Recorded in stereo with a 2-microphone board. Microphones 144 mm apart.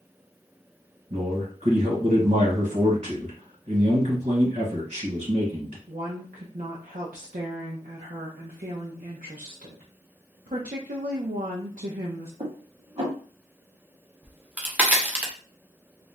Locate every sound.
1.1 s a man speaking: 55° right (ahead or behind), 1.4 m
5.9 s a woman speaking: 70° right (ahead or behind), 0.6 m
12.4 s dishes clattering: 40° right (ahead or behind), 1.1 m
14.2 s a crack: 10° right (ahead or behind), 0.7 m